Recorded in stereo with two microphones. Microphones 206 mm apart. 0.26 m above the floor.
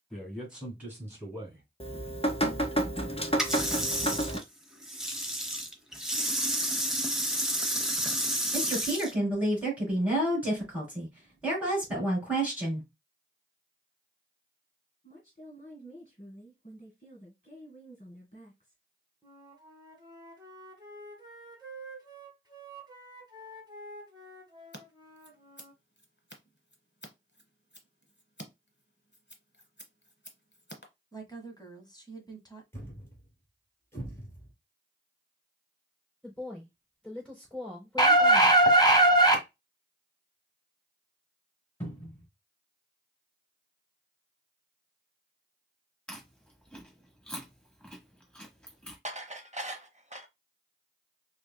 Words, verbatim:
They are yet some distance away. Mister Peterkin believed there could be no difficulty. There was but one question. Much they'll mind me, truly, when they feel the gay wings on their backs. Like other girls, she had been taught... The boy, the little squaw, where was...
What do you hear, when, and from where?
0.1 s a man speaking: 5° left (ahead or behind), 2.5 m; by 1.7 s 15° right (ahead or behind), 3 m
1.8 s dripping: 30° left (ahead or behind), 0.6 m
3.4 s a running tap: 5° right (ahead or behind), 0.8 m
8.5 s a woman speaking: 5° right (ahead or behind), 3.5 m
15.0 s a woman speaking: 35° left (ahead or behind), 1.8 m
19.2 s a flute: 20° right (ahead or behind), 1.5 m
24.7 s scissors: 60° left (ahead or behind), 1.2 m
31.1 s a woman speaking: 20° left (ahead or behind), 1.4 m
32.7 s a thud: 10° left (ahead or behind), 2 m
36.2 s a woman speaking: centre (ahead or behind), 4 m
38.0 s a scream: 20° left (ahead or behind), 1.7 m
41.8 s a cupboard door: 10° left (ahead or behind), 3.5 m
46.1 s chewing: 5° left (ahead or behind), 1.9 m
49.0 s dishes clattering: 35° right (ahead or behind), 0.7 m